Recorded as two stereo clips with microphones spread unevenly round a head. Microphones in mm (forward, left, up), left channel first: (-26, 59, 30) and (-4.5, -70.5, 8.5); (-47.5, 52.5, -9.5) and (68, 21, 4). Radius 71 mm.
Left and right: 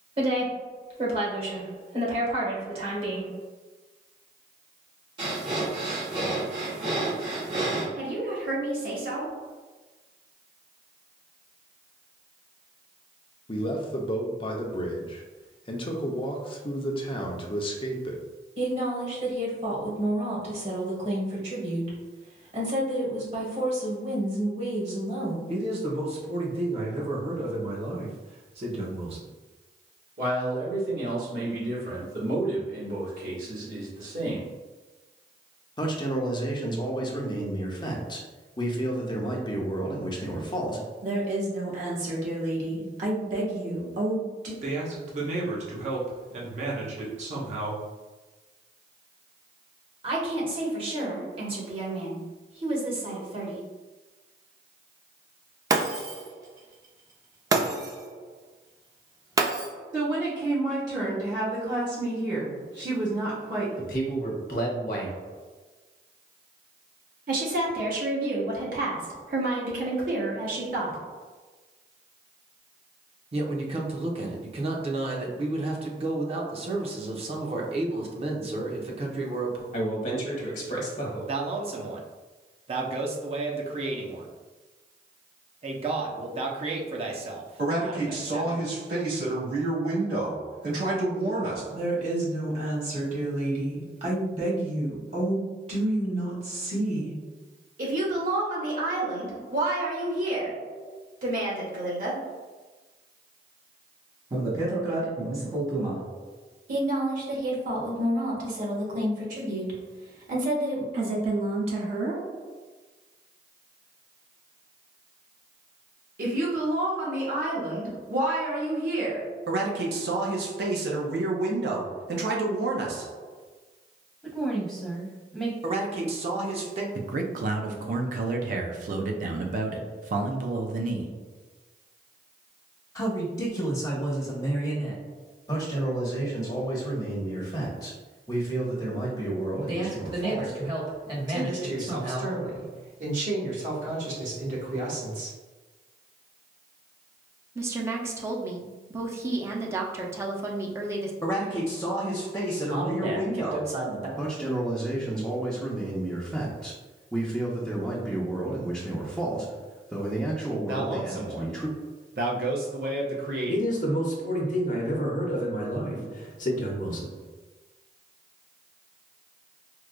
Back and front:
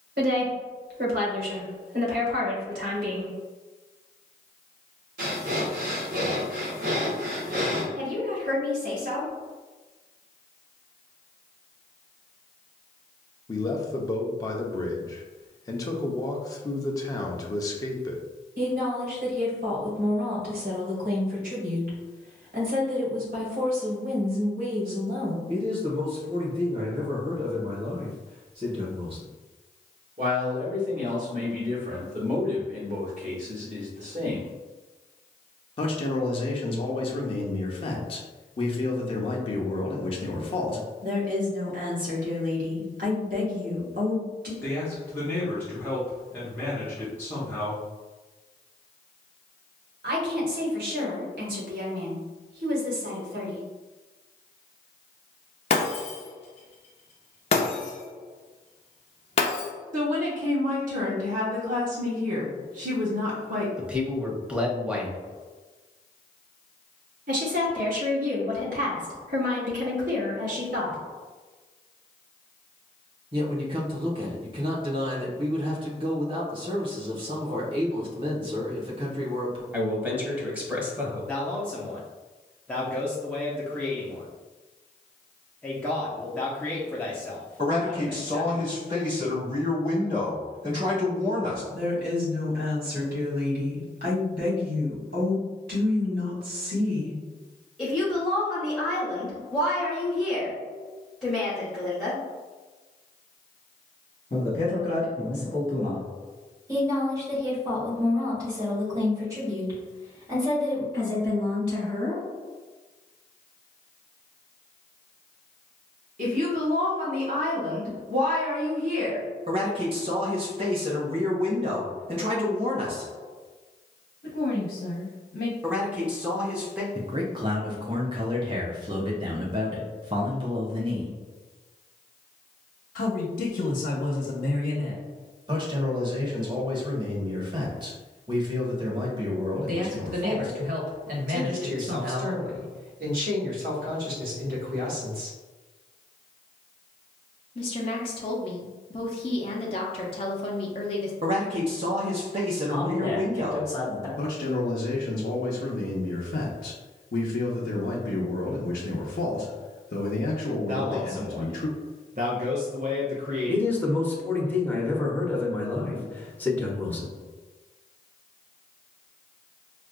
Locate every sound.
0.2 s a woman speaking: 35° right, 1.4 m
5.2 s breathing: 25° right, 1.0 m
8.0 s a woman speaking: 50° right, 1.3 m
13.5 s a man speaking: 140° left, 0.6 m
18.6 s a woman speaking: 45° right, 1.5 m
25.5 s a man speaking: 65° right, 0.9 m
30.2 s a man speaking: 60° right, 1.6 m
35.8 s a man speaking: 155° left, 0.7 m
41.0 s a woman speaking: 55° right, 1.2 m
44.6 s a man speaking: 115° right, 1.0 m
50.0 s a woman speaking: 30° right, 1.2 m
55.7 s breaking glass: 150° right, 0.7 m
59.9 s a woman speaking: 30° right, 0.9 m
63.8 s a man speaking: 65° left, 1.0 m
67.3 s a woman speaking: 50° right, 1.2 m
73.3 s a man speaking: 70° right, 0.7 m
79.7 s a man speaking: 60° left, 1.2 m
81.3 s a man speaking: 115° right, 0.7 m
87.6 s a man speaking: 75° right, 2.0 m
91.7 s a woman speaking: 35° right, 1.5 m
97.8 s a woman speaking: 105° right, 1.7 m
104.3 s a man speaking: 135° right, 1.2 m
106.7 s a woman speaking: 85° right, 1.4 m
110.9 s a woman speaking: 120° right, 1.6 m
116.2 s a woman speaking: 60° right, 1.1 m
119.5 s a man speaking: 65° right, 0.7 m
124.2 s a woman speaking: 170° right, 0.9 m
125.6 s a man speaking: 100° right, 0.8 m
127.0 s a man speaking: 75° right, 0.5 m
132.9 s a man speaking: 160° left, 0.9 m
135.5 s a man speaking: 35° left, 1.3 m
139.7 s a man speaking: 15° right, 1.2 m
141.3 s a man speaking: 40° right, 1.3 m
147.6 s a woman speaking: 145° right, 0.6 m
151.2 s a man speaking: 25° left, 0.5 m
152.7 s a man speaking: 120° right, 1.1 m
154.2 s a man speaking: 170° right, 0.6 m
160.7 s a man speaking: 55° right, 0.6 m
163.5 s a man speaking: 100° left, 0.8 m